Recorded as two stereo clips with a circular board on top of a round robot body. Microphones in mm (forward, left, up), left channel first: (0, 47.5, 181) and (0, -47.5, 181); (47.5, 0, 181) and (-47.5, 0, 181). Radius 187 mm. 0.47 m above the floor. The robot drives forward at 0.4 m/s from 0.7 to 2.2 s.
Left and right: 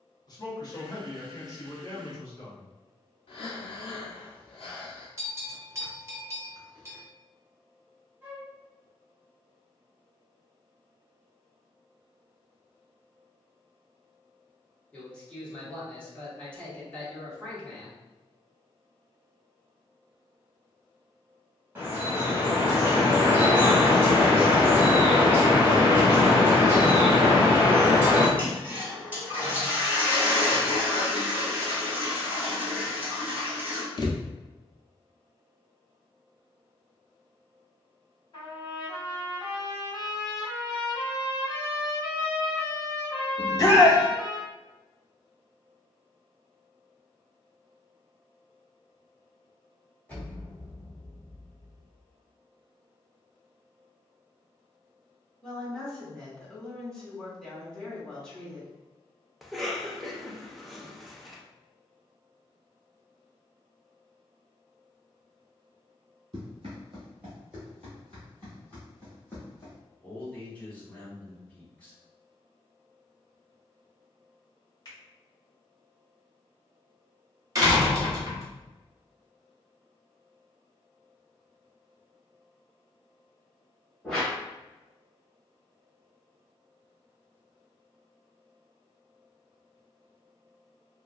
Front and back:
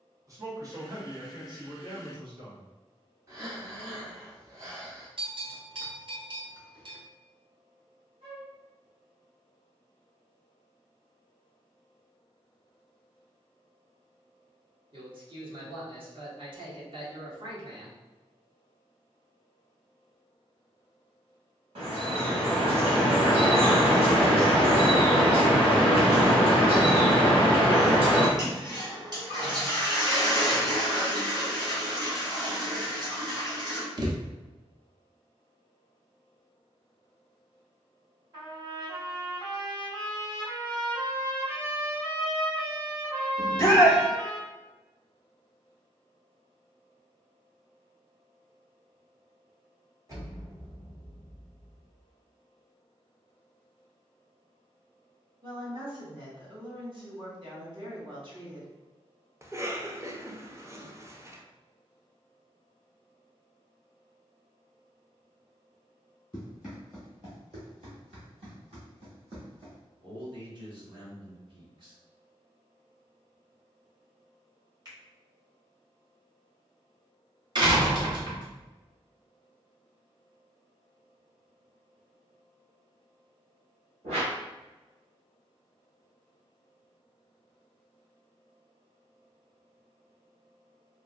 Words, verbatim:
The smoke is so heavy I can't see what damage was done. You'll excuse my bluntness, but I take it that you're a frank man. Grenade! Well, I must admit, the Ullerans who work there are very well treated. Old Age's Lambton Peaks.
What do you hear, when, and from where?
0.3 s a man speaking: 130° left, 1.2 m; by 2.6 s 150° left, 1.6 m
3.3 s breathing: 120° left, 0.6 m
5.2 s a bell: 150° right, 0.9 m
8.2 s a flute: 165° right, 0.8 m
14.9 s a man speaking: 165° left, 1.5 m
21.8 s dripping: 160° right, 1.0 m
28.4 s a toilet flushing: 155° right, 1.5 m
34.0 s a thud: 135° left, 0.6 m
38.3 s a trumpet: 135° left, 1.5 m
43.4 s a shout: 50° left, 0.9 m
50.1 s an explosion: 155° left, 1.6 m
55.4 s a woman speaking: 170° left, 1.6 m
59.4 s a cough: straight behind, 0.7 m
66.3 s running footsteps: 70° right, 0.5 m; by 69.8 s 160° left, 1.5 m
70.0 s a man speaking: 160° left, 1.6 m
74.8 s a finger snap: 140° left, 1.6 m
77.5 s a door slam: 140° right, 1.0 m
84.0 s a whoosh: 175° left, 0.9 m